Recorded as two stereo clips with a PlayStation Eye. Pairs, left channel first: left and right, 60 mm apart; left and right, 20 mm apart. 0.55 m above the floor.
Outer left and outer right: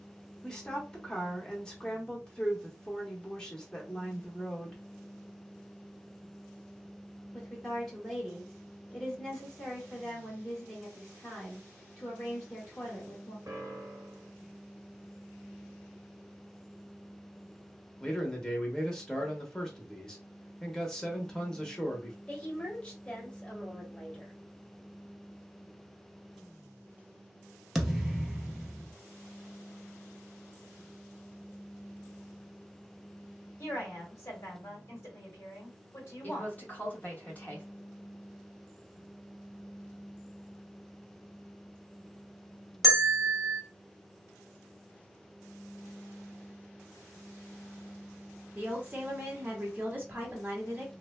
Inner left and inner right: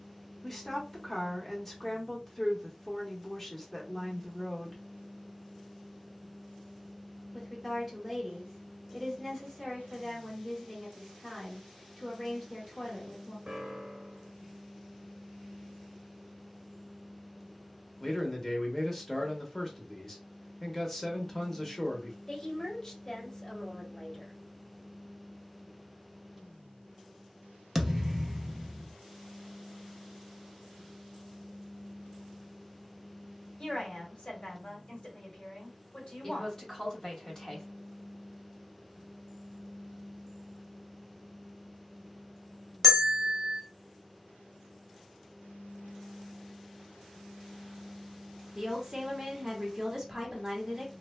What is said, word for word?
We stopped the car and scrambled through the thorny bushes that lined the road. With regard to ladies, it is necessary for them when visiting at this time to arrange their toilet with more. Later in the day, we made a start on the first of these and got seven tons ashore. They emerged thence a moment later. Here I am, said Vamba, instantly appearing. What do you it want? It was to cultivate her taste. The old sailorman had refilled his pipe and lighted it again.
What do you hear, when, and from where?
0.4 s a woman speaking: 10° left (ahead or behind), 1.0 m
7.3 s a woman speaking: 10° left (ahead or behind), 1.5 m
13.5 s a piano: 70° right (ahead or behind), 0.7 m
18.0 s a man speaking: 10° left (ahead or behind), 0.8 m
22.3 s a woman speaking: 15° left (ahead or behind), 1.0 m
27.8 s a thud: 5° right (ahead or behind), 0.5 m
33.6 s a woman speaking: 50° left (ahead or behind), 1.4 m
36.2 s a woman speaking: 30° left (ahead or behind), 1.0 m
42.8 s a bell: 5° right (ahead or behind), 0.7 m
48.5 s a woman speaking: 30° right (ahead or behind), 1.1 m